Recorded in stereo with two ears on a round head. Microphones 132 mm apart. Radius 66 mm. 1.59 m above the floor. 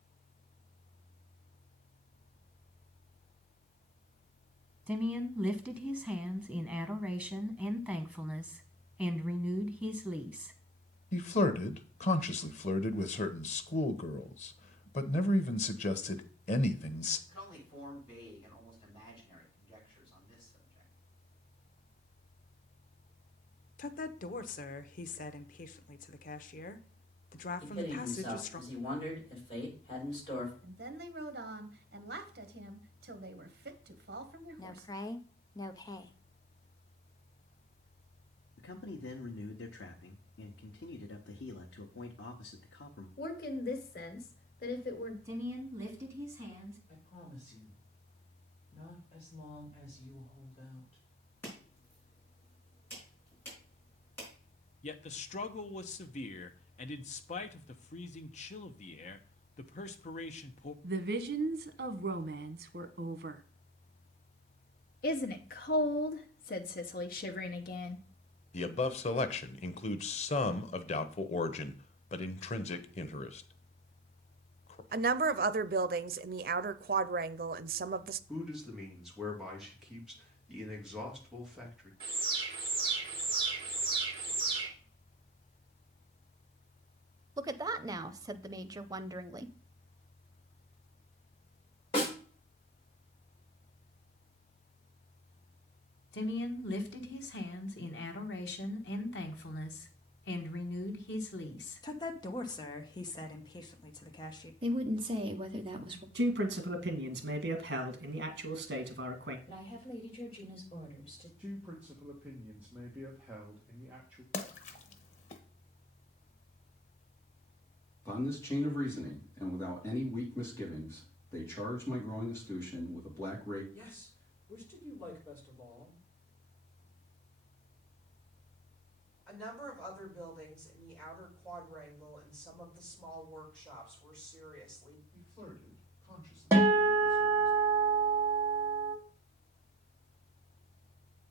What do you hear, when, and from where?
4.9 s a woman speaking: centre (ahead or behind), 0.7 m
11.1 s a man speaking: 45° left (ahead or behind), 0.9 m
17.3 s a man speaking: 30° left (ahead or behind), 6 m
23.8 s a woman speaking: 55° left (ahead or behind), 0.8 m
27.6 s a man speaking: 30° left (ahead or behind), 4.5 m
30.6 s a woman speaking: 75° right (ahead or behind), 1.5 m
34.6 s a woman speaking: 25° left (ahead or behind), 0.8 m
38.6 s a man speaking: 85° left, 1.1 m
43.2 s a woman speaking: 65° left (ahead or behind), 1.3 m
45.2 s a woman speaking: 20° right (ahead or behind), 4 m
46.9 s a woman speaking: 45° left (ahead or behind), 3 m
51.4 s chopping: 15° left (ahead or behind), 4.5 m
54.8 s a man speaking: 45° left (ahead or behind), 0.8 m
60.8 s a woman speaking: 70° right (ahead or behind), 1.0 m
65.0 s a woman speaking: 60° left (ahead or behind), 0.8 m
68.5 s a man speaking: 45° left (ahead or behind), 0.8 m
74.9 s a woman speaking: 60° right (ahead or behind), 0.5 m
78.3 s a man speaking: 5° right (ahead or behind), 2.5 m
82.0 s an alarm: 35° right (ahead or behind), 2.5 m
87.4 s a woman speaking: 25° right (ahead or behind), 0.6 m
91.9 s a snare drum: 35° left (ahead or behind), 4 m
96.1 s a woman speaking: 80° left, 1.6 m
101.8 s a woman speaking: 25° left (ahead or behind), 1.1 m
104.6 s a woman speaking: 35° right (ahead or behind), 1.4 m
106.2 s a man speaking: 80° right, 1.9 m
109.5 s a woman speaking: 35° left (ahead or behind), 6 m
111.4 s a man speaking: 10° right (ahead or behind), 1.5 m
114.3 s a splash: 45° left (ahead or behind), 1.0 m
118.0 s a man speaking: 15° left (ahead or behind), 3.5 m
123.7 s a man speaking: 15° left (ahead or behind), 4 m
129.3 s a woman speaking: 5° left (ahead or behind), 5 m
135.1 s a man speaking: 25° left (ahead or behind), 6 m
136.5 s a guitar: 15° right (ahead or behind), 1.8 m